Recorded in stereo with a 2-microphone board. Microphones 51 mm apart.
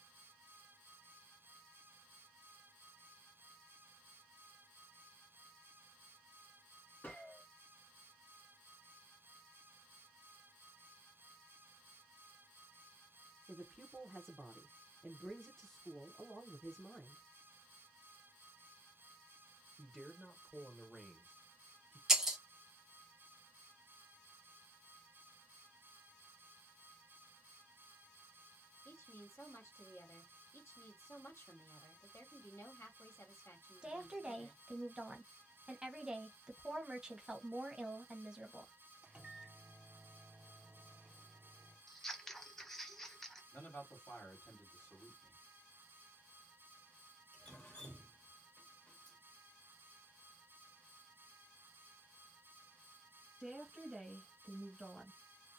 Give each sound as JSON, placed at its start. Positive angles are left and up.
{"t": 7.0, "sound": "a gunshot", "side_deg": 35, "distance_m": 1.0}
{"t": 13.5, "sound": "a man speaking", "side_deg": 5, "distance_m": 0.6}
{"t": 19.8, "sound": "a man speaking", "side_deg": 10, "distance_m": 0.9}
{"t": 22.1, "sound": "breaking glass", "side_deg": -10, "distance_m": 1.0}
{"t": 28.9, "sound": "a woman speaking", "side_deg": 60, "distance_m": 1.4}
{"t": 33.8, "sound": "a woman speaking", "side_deg": -10, "distance_m": 0.9}
{"t": 39.0, "sound": "a microwave", "side_deg": -20, "distance_m": 0.6}
{"t": 41.9, "sound": "scissors", "side_deg": 5, "distance_m": 0.6}
{"t": 43.5, "sound": "a man speaking", "side_deg": 45, "distance_m": 1.4}
{"t": 47.3, "sound": "dripping", "side_deg": 20, "distance_m": 0.9}
{"t": 53.4, "sound": "a woman speaking", "side_deg": -5, "distance_m": 1.4}